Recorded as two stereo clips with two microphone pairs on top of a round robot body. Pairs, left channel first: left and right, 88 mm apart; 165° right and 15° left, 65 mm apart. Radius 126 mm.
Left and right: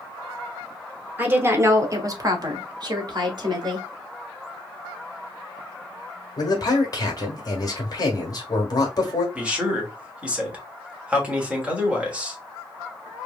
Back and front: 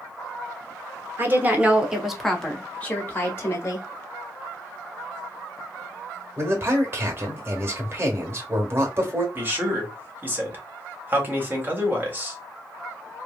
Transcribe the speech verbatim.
"I did not know it was proper," she replied timidly. When the pirate captain and his companions were brought before... "Be sure," he said. "How can you think otherwise?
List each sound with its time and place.
1.2 s a woman speaking: 30° right, 1.2 m; by 3.9 s 120° right, 1.7 m
6.4 s a man speaking: 55° left, 1.3 m
9.3 s a man speaking: 25° right, 1.6 m